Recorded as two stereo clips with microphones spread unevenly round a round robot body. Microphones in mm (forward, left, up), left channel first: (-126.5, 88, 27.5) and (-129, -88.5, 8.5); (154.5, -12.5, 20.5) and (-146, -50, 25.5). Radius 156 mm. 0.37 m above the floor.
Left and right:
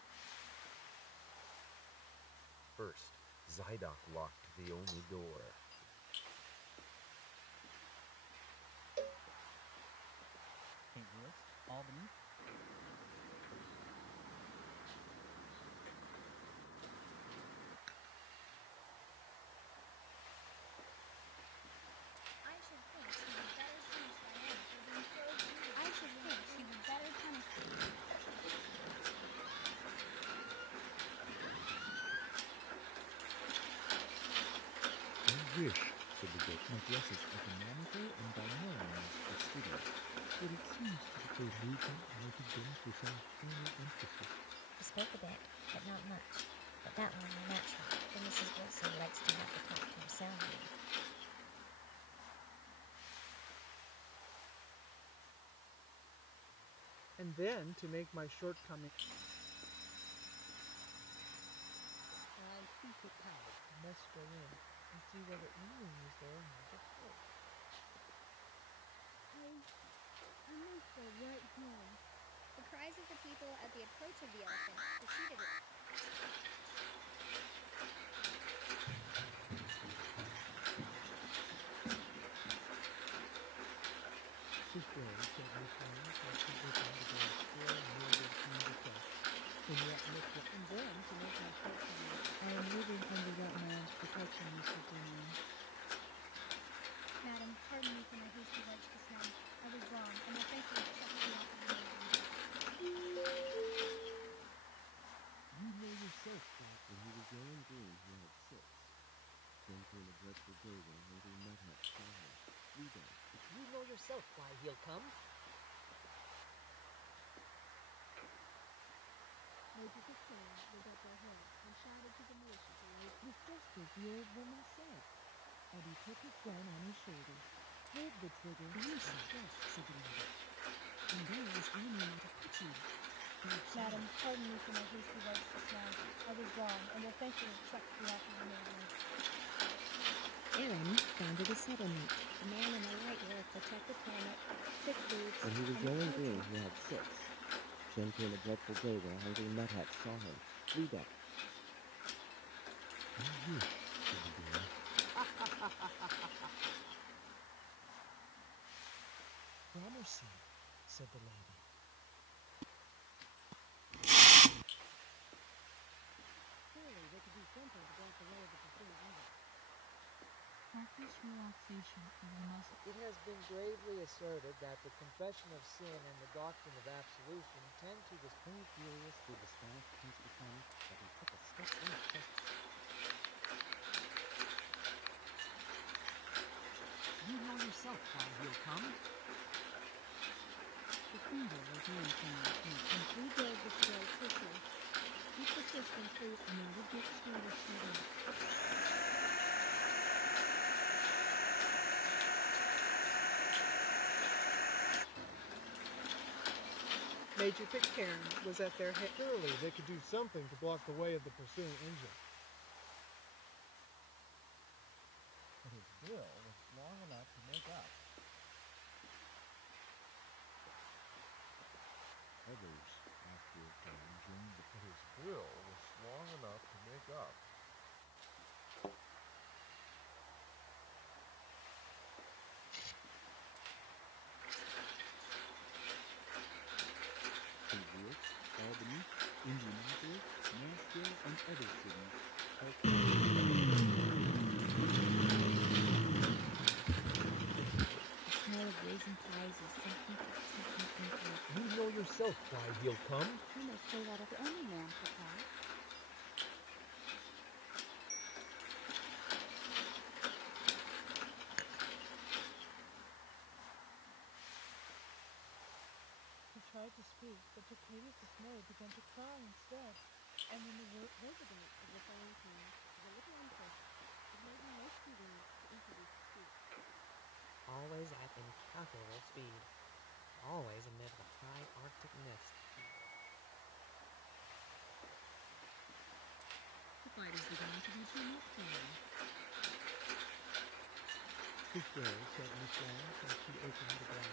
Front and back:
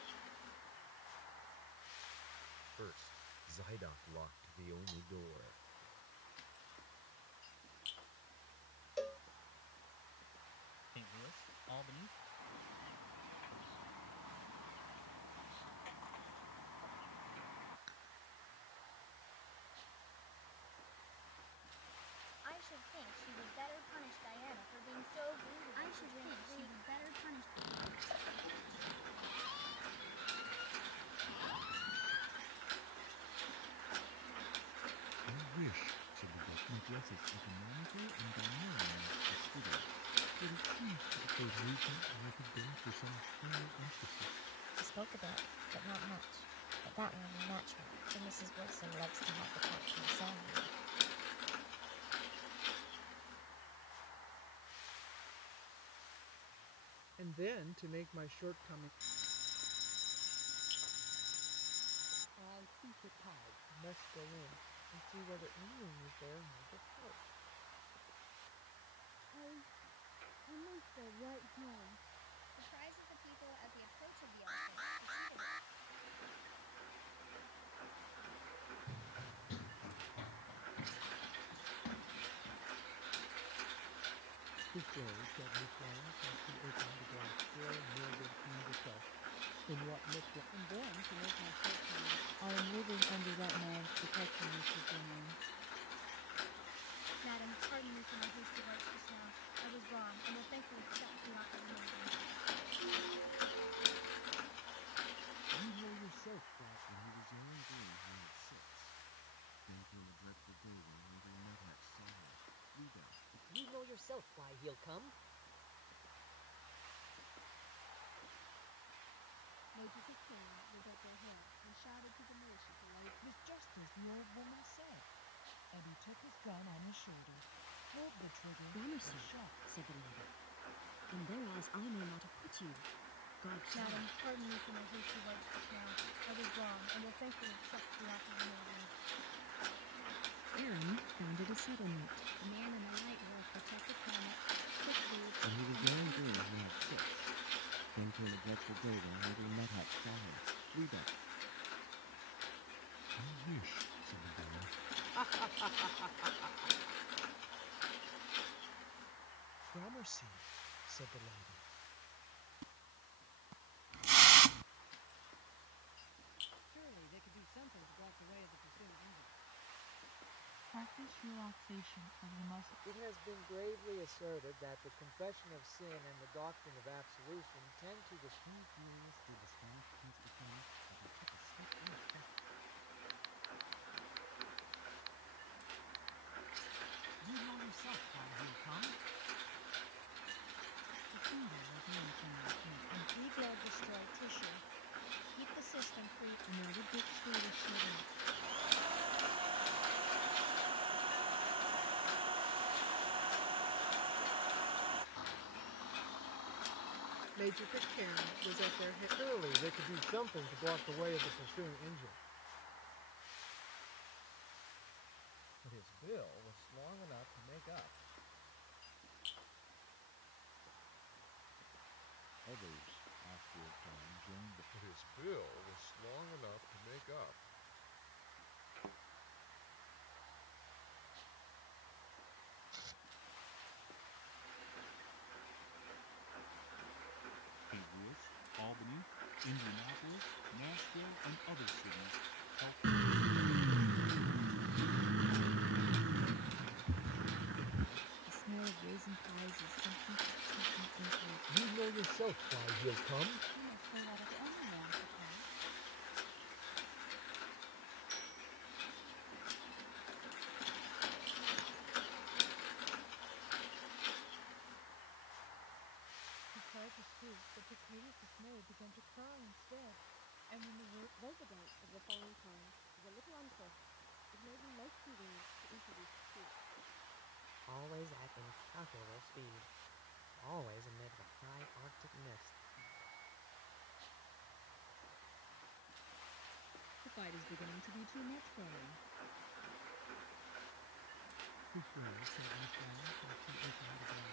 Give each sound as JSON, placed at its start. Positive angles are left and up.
{"t": 2.8, "sound": "a man speaking", "azimuth_deg": 170}
{"t": 4.9, "sound": "breaking glass", "azimuth_deg": -160}
{"t": 9.0, "sound": "a cowbell", "azimuth_deg": -80}
{"t": 10.9, "sound": "a man speaking", "azimuth_deg": -20}
{"t": 12.4, "sound": "a bird", "azimuth_deg": 35}
{"t": 17.9, "sound": "dishes clattering", "azimuth_deg": -95}
{"t": 22.4, "sound": "a woman speaking", "azimuth_deg": -80}
{"t": 25.8, "sound": "a woman speaking", "azimuth_deg": 130}
{"t": 27.6, "sound": "a squeak", "azimuth_deg": 50}
{"t": 35.3, "sound": "a man speaking", "azimuth_deg": 170}
{"t": 36.7, "sound": "a man speaking", "azimuth_deg": 140}
{"t": 41.4, "sound": "a man speaking", "azimuth_deg": 50}
{"t": 44.8, "sound": "a woman speaking", "azimuth_deg": 110}
{"t": 57.2, "sound": "a woman speaking", "azimuth_deg": 165}
{"t": 59.0, "sound": "a bell", "azimuth_deg": 10}
{"t": 62.4, "sound": "a man speaking", "azimuth_deg": 115}
{"t": 63.7, "sound": "a woman speaking", "azimuth_deg": -70}
{"t": 69.3, "sound": "a woman speaking", "azimuth_deg": 110}
{"t": 72.6, "sound": "a woman speaking", "azimuth_deg": -175}
{"t": 74.5, "sound": "an alarm", "azimuth_deg": 100}
{"t": 78.9, "sound": "running footsteps", "azimuth_deg": -120}
{"t": 84.7, "sound": "a man speaking", "azimuth_deg": 105}
{"t": 90.5, "sound": "a woman speaking", "azimuth_deg": 115}
{"t": 92.4, "sound": "a woman speaking", "azimuth_deg": 105}
{"t": 97.2, "sound": "a woman speaking", "azimuth_deg": 50}
{"t": 102.8, "sound": "a doorbell", "azimuth_deg": 150}
{"t": 105.5, "sound": "a man speaking", "azimuth_deg": 65}
{"t": 106.9, "sound": "a man speaking", "azimuth_deg": 10}
{"t": 113.5, "sound": "a man speaking", "azimuth_deg": -110}
{"t": 119.7, "sound": "a woman speaking", "azimuth_deg": 55}
{"t": 123.2, "sound": "a woman speaking", "azimuth_deg": 20}
{"t": 128.7, "sound": "a woman speaking", "azimuth_deg": -65}
{"t": 133.7, "sound": "a woman speaking", "azimuth_deg": -130}
{"t": 140.6, "sound": "a woman speaking", "azimuth_deg": 135}
{"t": 142.4, "sound": "a woman speaking", "azimuth_deg": -140}
{"t": 145.4, "sound": "a man speaking", "azimuth_deg": -145}
{"t": 153.2, "sound": "a man speaking", "azimuth_deg": 35}
{"t": 155.2, "sound": "laughter", "azimuth_deg": -70}
{"t": 159.7, "sound": "a woman speaking", "azimuth_deg": -80}
{"t": 162.6, "sound": "a splash", "azimuth_deg": -145}
{"t": 166.7, "sound": "a man speaking", "azimuth_deg": -25}
{"t": 170.7, "sound": "a woman speaking", "azimuth_deg": -85}
{"t": 172.8, "sound": "a man speaking", "azimuth_deg": -105}
{"t": 178.4, "sound": "a man speaking", "azimuth_deg": 150}
{"t": 181.3, "sound": "typing on a keyboard", "azimuth_deg": 170}
{"t": 187.2, "sound": "a man speaking", "azimuth_deg": 180}
{"t": 191.1, "sound": "a woman speaking", "azimuth_deg": 170}
{"t": 193.2, "sound": "a woman speaking", "azimuth_deg": 20}
{"t": 196.5, "sound": "a woman speaking", "azimuth_deg": -45}
{"t": 198.3, "sound": "a drill", "azimuth_deg": 115}
{"t": 205.2, "sound": "a blender", "azimuth_deg": -30}
{"t": 207.4, "sound": "a woman speaking", "azimuth_deg": -170}
{"t": 209.2, "sound": "a man speaking", "azimuth_deg": 105}
{"t": 215.6, "sound": "a man speaking", "azimuth_deg": -40}
{"t": 222.4, "sound": "a man speaking", "azimuth_deg": 100}
{"t": 224.7, "sound": "a man speaking", "azimuth_deg": -15}
{"t": 228.8, "sound": "a thud", "azimuth_deg": 145}
{"t": 232.7, "sound": "tearing paper", "azimuth_deg": 110}
{"t": 237.7, "sound": "a man speaking", "azimuth_deg": 35}
{"t": 242.8, "sound": "a drill", "azimuth_deg": 135}
{"t": 248.2, "sound": "a woman speaking", "azimuth_deg": 125}
{"t": 251.5, "sound": "a man speaking", "azimuth_deg": 130}
{"t": 253.6, "sound": "a woman speaking", "azimuth_deg": -170}
{"t": 258.1, "sound": "a bell", "azimuth_deg": 130}
{"t": 261.6, "sound": "dishes clattering", "azimuth_deg": 115}
{"t": 266.6, "sound": "a woman speaking", "azimuth_deg": -125}
{"t": 271.2, "sound": "a woman speaking", "azimuth_deg": 95}
{"t": 277.7, "sound": "a man speaking", "azimuth_deg": 125}
{"t": 282.8, "sound": "a microwave", "azimuth_deg": 170}
{"t": 287.1, "sound": "a woman speaking", "azimuth_deg": 75}
{"t": 291.7, "sound": "a man speaking", "azimuth_deg": 155}